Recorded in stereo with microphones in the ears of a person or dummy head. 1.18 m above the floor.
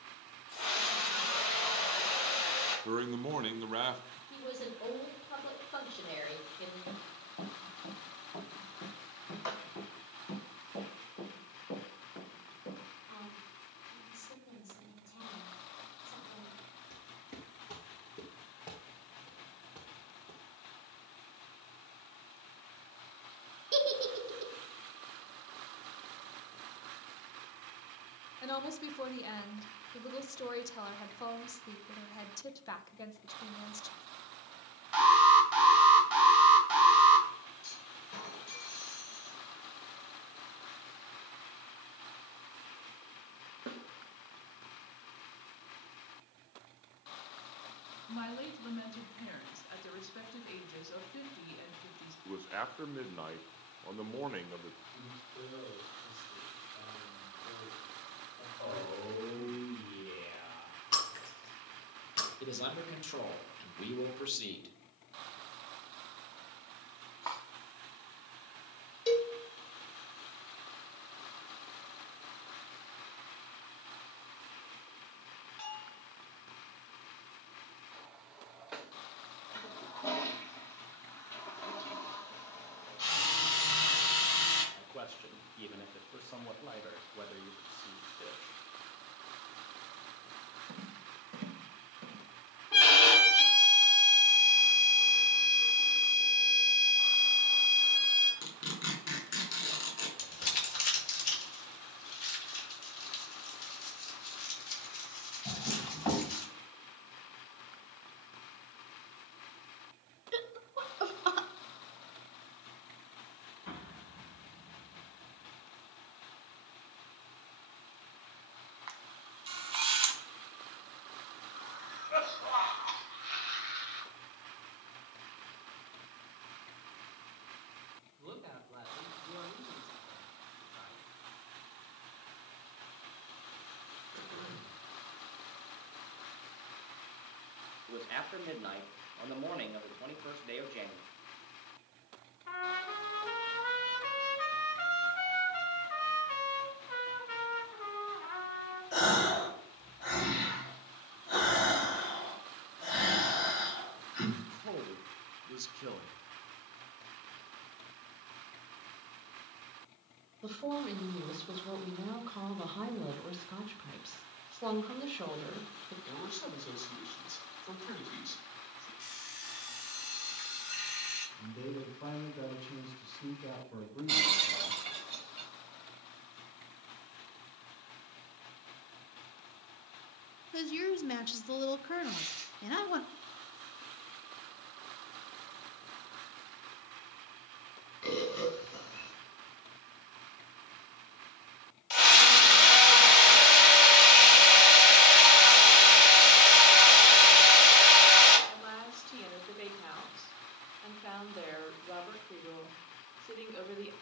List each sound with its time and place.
0.5 s a scream: 40° left (ahead or behind), 3 m
2.9 s a man speaking: 20° right (ahead or behind), 0.6 m
4.3 s a woman speaking: 30° left (ahead or behind), 1.9 m
6.9 s running footsteps: 65° left (ahead or behind), 2.5 m; by 12.8 s 60° left (ahead or behind), 5.5 m
13.1 s a woman speaking: 70° left (ahead or behind), 3.5 m
16.9 s footsteps: 40° left (ahead or behind), 1.9 m; by 20.4 s 25° right (ahead or behind), 2.0 m
23.7 s a giggle: 65° right (ahead or behind), 1.3 m
28.4 s a woman speaking: 30° left (ahead or behind), 0.8 m
34.9 s an alarm: centre (ahead or behind), 1.9 m
37.6 s a clunk: 50° left (ahead or behind), 2.5 m
43.7 s a snare drum: 55° right (ahead or behind), 1.4 m
48.1 s a woman speaking: 75° left (ahead or behind), 1.4 m
52.2 s a man speaking: 5° right (ahead or behind), 0.6 m
54.9 s a man speaking: 45° left (ahead or behind), 4 m
58.6 s a man speaking: 70° left (ahead or behind), 4 m
60.9 s breaking glass: 30° left (ahead or behind), 5.5 m
62.4 s a man speaking: 50° left (ahead or behind), 1.8 m
67.2 s cutlery clinking: 15° left (ahead or behind), 1.0 m
69.1 s a cowbell: 35° left (ahead or behind), 3.5 m
75.6 s a bell: 15° left (ahead or behind), 2.5 m
77.9 s a sliding door: 5° right (ahead or behind), 0.6 m
79.5 s a toilet flushing: 10° left (ahead or behind), 0.7 m
83.0 s a drill: 30° left (ahead or behind), 4.5 m
84.7 s a man speaking: 10° left (ahead or behind), 1.2 m
90.7 s a rattle: 55° right (ahead or behind), 0.9 m
92.7 s a violin: 20° left (ahead or behind), 2 m
98.4 s tearing paper: 80° left, 3.5 m
100.2 s crumpling: 55° left (ahead or behind), 5.5 m
105.5 s a drawer: 30° left (ahead or behind), 3.5 m
110.3 s laughter: 25° right (ahead or behind), 0.6 m
113.7 s an explosion: 60° left (ahead or behind), 3 m
118.9 s a camera shutter: 25° right (ahead or behind), 0.6 m
121.5 s a cough: 50° left (ahead or behind), 1.9 m
128.2 s a woman speaking: 25° right (ahead or behind), 2.5 m
134.1 s throat clearing: 90° right, 1.4 m
137.9 s a man speaking: 45° right (ahead or behind), 0.9 m
142.5 s a trumpet: 60° left (ahead or behind), 4 m
148.9 s a gasp: 55° left (ahead or behind), 4 m
154.3 s a woman speaking: 60° right (ahead or behind), 0.8 m
160.4 s a woman speaking: centre (ahead or behind), 1.5 m
166.1 s a man speaking: 45° left (ahead or behind), 6 m
169.0 s an alarm clock: 55° left (ahead or behind), 4.5 m
171.4 s a man speaking: 30° left (ahead or behind), 4 m
174.1 s breaking glass: 30° right (ahead or behind), 1.2 m
180.5 s a woman speaking: 55° left (ahead or behind), 0.6 m
182.0 s tearing paper: 10° right (ahead or behind), 2.5 m
188.0 s a bird: 20° left (ahead or behind), 3.5 m
191.9 s a scream: 55° left (ahead or behind), 5.5 m
198.5 s a woman speaking: 10° left (ahead or behind), 1.6 m